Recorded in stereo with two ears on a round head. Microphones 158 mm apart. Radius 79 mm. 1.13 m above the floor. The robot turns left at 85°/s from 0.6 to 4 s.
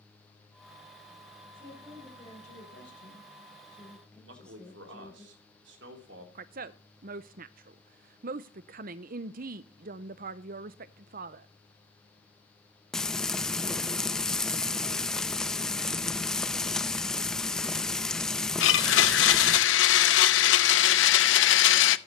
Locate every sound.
1.6 s a woman speaking: 145° right, 4.5 m; by 5.3 s 5° left, 4.5 m
4.3 s a man speaking: 70° right (ahead or behind), 4 m
6.3 s a woman speaking: 50° right (ahead or behind), 0.5 m
12.9 s frying: 5° left (ahead or behind), 0.6 m
18.6 s a blender: 80° left, 0.8 m